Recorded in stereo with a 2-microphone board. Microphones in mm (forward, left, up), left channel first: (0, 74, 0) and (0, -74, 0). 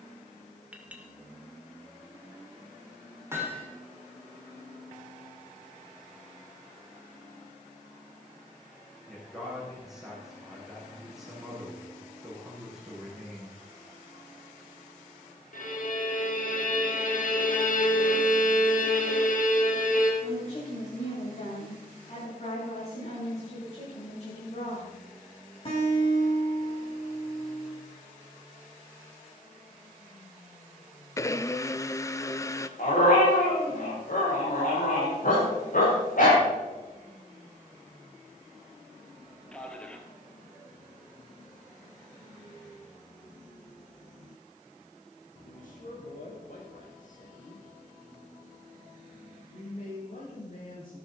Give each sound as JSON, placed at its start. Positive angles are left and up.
{"t": 0.7, "sound": "a clink", "side_deg": -10, "distance_m": 2.0}
{"t": 3.3, "sound": "hammering", "side_deg": -15, "distance_m": 3.5}
{"t": 9.1, "sound": "a man speaking", "side_deg": 0, "distance_m": 6.5}
{"t": 15.5, "sound": "a violin", "side_deg": 65, "distance_m": 2.0}
{"t": 20.2, "sound": "a woman speaking", "side_deg": 50, "distance_m": 9.0}
{"t": 25.6, "sound": "a guitar", "side_deg": 40, "distance_m": 8.0}
{"t": 31.2, "sound": "a blender", "side_deg": 20, "distance_m": 0.5}
{"t": 32.8, "sound": "a dog barking", "side_deg": 65, "distance_m": 8.0}
{"t": 39.5, "sound": "a man speaking", "side_deg": 5, "distance_m": 1.8}
{"t": 45.5, "sound": "a man speaking", "side_deg": 65, "distance_m": 4.5}
{"t": 49.5, "sound": "a man speaking", "side_deg": 75, "distance_m": 7.5}